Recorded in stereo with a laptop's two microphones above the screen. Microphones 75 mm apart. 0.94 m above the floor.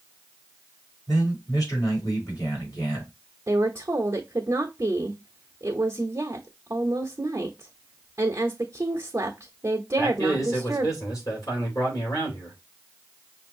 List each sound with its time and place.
1.1 s a man speaking: 60° left (ahead or behind), 3.5 m
3.5 s a woman speaking: 40° right (ahead or behind), 1.0 m
10.0 s a man speaking: 50° left (ahead or behind), 2.5 m